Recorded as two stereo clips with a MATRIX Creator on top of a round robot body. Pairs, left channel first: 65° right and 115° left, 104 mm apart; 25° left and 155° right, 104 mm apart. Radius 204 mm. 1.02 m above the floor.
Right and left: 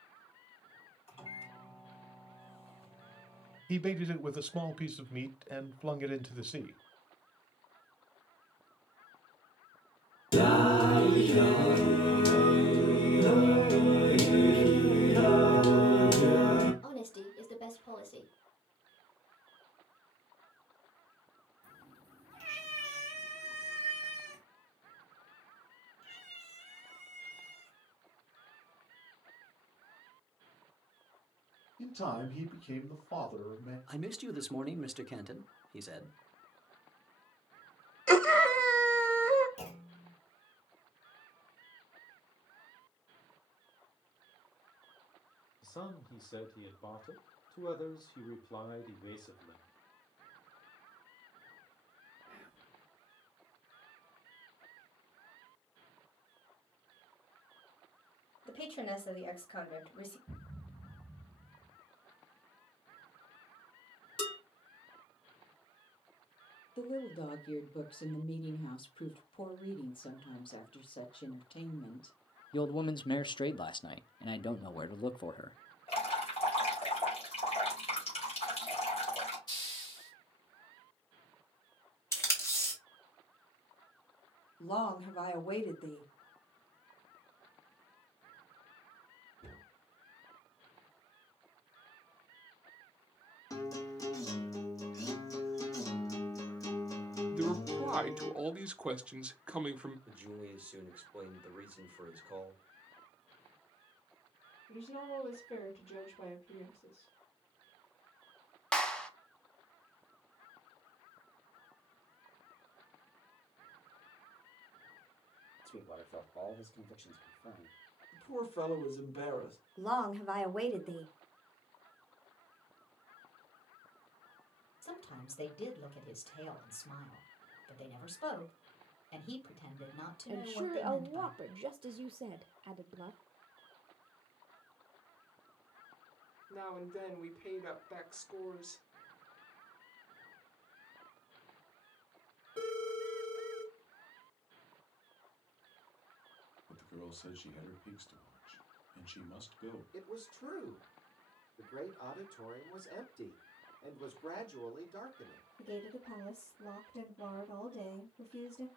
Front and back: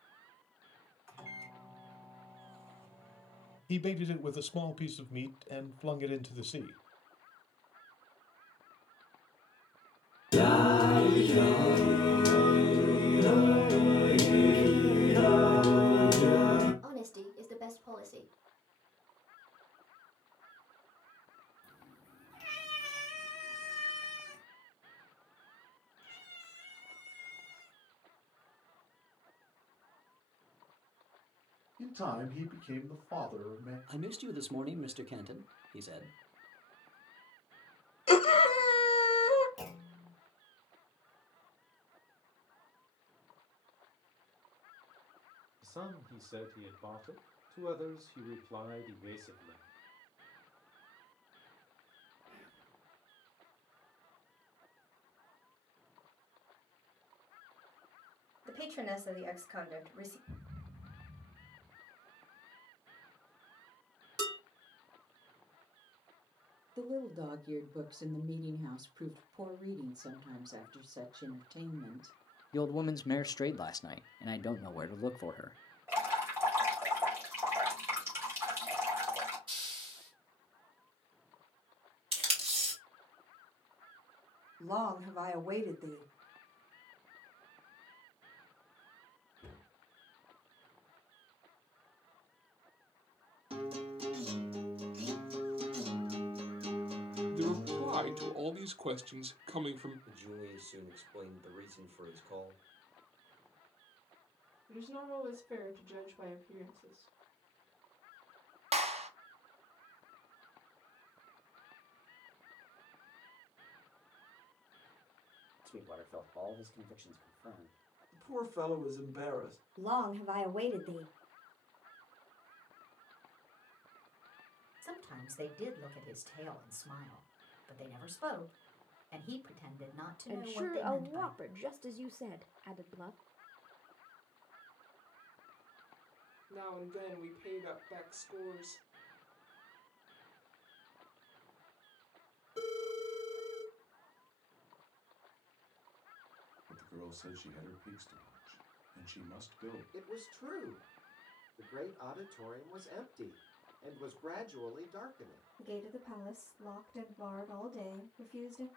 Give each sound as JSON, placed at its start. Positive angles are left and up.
{"t": 1.1, "sound": "a microwave", "azimuth_deg": -95, "distance_m": 4.0}
{"t": 3.7, "sound": "a man speaking", "azimuth_deg": 35, "distance_m": 0.7}
{"t": 10.3, "sound": "singing", "azimuth_deg": -25, "distance_m": 0.6}
{"t": 16.8, "sound": "a woman speaking", "azimuth_deg": -100, "distance_m": 2.5}
{"t": 21.6, "sound": "a cat meowing", "azimuth_deg": 155, "distance_m": 1.0}
{"t": 26.0, "sound": "a cat meowing", "azimuth_deg": -90, "distance_m": 1.9}
{"t": 31.8, "sound": "a man speaking", "azimuth_deg": -80, "distance_m": 2.0}
{"t": 33.9, "sound": "a man speaking", "azimuth_deg": -160, "distance_m": 0.9}
{"t": 38.1, "sound": "a scream", "azimuth_deg": 15, "distance_m": 0.8}
{"t": 39.6, "sound": "a clunk", "azimuth_deg": -70, "distance_m": 1.2}
{"t": 45.6, "sound": "a man speaking", "azimuth_deg": -110, "distance_m": 1.0}
{"t": 52.3, "sound": "whispering", "azimuth_deg": -165, "distance_m": 1.0}
{"t": 58.5, "sound": "a woman speaking", "azimuth_deg": -100, "distance_m": 2.5}
{"t": 60.3, "sound": "a thud", "azimuth_deg": -165, "distance_m": 1.3}
{"t": 64.2, "sound": "dishes clattering", "azimuth_deg": -105, "distance_m": 3.5}
{"t": 66.8, "sound": "a woman speaking", "azimuth_deg": -105, "distance_m": 1.3}
{"t": 72.5, "sound": "a man speaking", "azimuth_deg": -30, "distance_m": 0.5}
{"t": 75.9, "sound": "dripping", "azimuth_deg": -90, "distance_m": 3.0}
{"t": 79.5, "sound": "a hiss", "azimuth_deg": -115, "distance_m": 3.0}
{"t": 82.1, "sound": "tape being pulled", "azimuth_deg": -135, "distance_m": 1.7}
{"t": 84.6, "sound": "a woman speaking", "azimuth_deg": -100, "distance_m": 1.4}
{"t": 89.4, "sound": "a cupboard door", "azimuth_deg": -85, "distance_m": 4.0}
{"t": 93.5, "sound": "a guitar", "azimuth_deg": -125, "distance_m": 1.7}
{"t": 97.3, "sound": "a man speaking", "azimuth_deg": -170, "distance_m": 0.9}
{"t": 100.1, "sound": "a man speaking", "azimuth_deg": -170, "distance_m": 1.5}
{"t": 104.7, "sound": "a woman speaking", "azimuth_deg": -90, "distance_m": 2.5}
{"t": 108.7, "sound": "a clap", "azimuth_deg": -150, "distance_m": 0.9}
{"t": 115.7, "sound": "a man speaking", "azimuth_deg": -80, "distance_m": 3.0}
{"t": 118.1, "sound": "a woman speaking", "azimuth_deg": -100, "distance_m": 2.0}
{"t": 119.8, "sound": "a woman speaking", "azimuth_deg": -160, "distance_m": 1.1}
{"t": 124.8, "sound": "a woman speaking", "azimuth_deg": -85, "distance_m": 2.5}
{"t": 130.3, "sound": "a woman speaking", "azimuth_deg": 140, "distance_m": 0.6}
{"t": 136.5, "sound": "a woman speaking", "azimuth_deg": -150, "distance_m": 1.9}
{"t": 142.6, "sound": "a phone ringing", "azimuth_deg": -140, "distance_m": 2.0}
{"t": 146.7, "sound": "a man speaking", "azimuth_deg": -95, "distance_m": 1.3}
{"t": 149.9, "sound": "a man speaking", "azimuth_deg": -110, "distance_m": 2.5}
{"t": 155.6, "sound": "a woman speaking", "azimuth_deg": -75, "distance_m": 2.5}